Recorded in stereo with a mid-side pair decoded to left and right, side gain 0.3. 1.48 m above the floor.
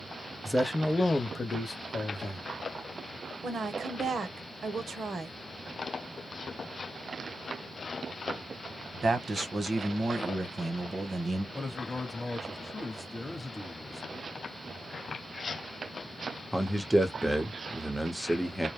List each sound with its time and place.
0.4 s a man speaking: straight ahead, 0.7 m; by 2.5 s 75° left, 1.0 m
3.4 s a woman speaking: 60° right, 0.8 m
8.9 s a man speaking: 50° right, 0.9 m
11.6 s a man speaking: 25° left, 1.2 m
16.5 s a man speaking: 5° right, 0.9 m